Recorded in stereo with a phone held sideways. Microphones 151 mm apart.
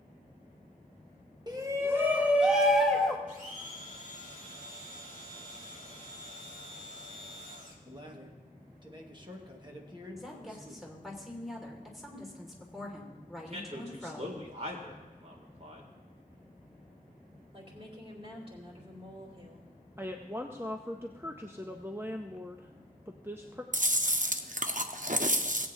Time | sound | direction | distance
1.5 | a shout | 30° right (ahead or behind) | 1.1 m
3.3 | a blender | 55° right (ahead or behind) | 2.5 m
7.8 | a man speaking | 30° right (ahead or behind) | 1.4 m
10.2 | a woman speaking | centre (ahead or behind) | 2 m
13.4 | a man speaking | 45° right (ahead or behind) | 2.5 m
17.5 | a woman speaking | 40° right (ahead or behind) | 3 m
20.0 | a woman speaking | 15° right (ahead or behind) | 0.6 m
23.7 | chewing | 60° right (ahead or behind) | 0.6 m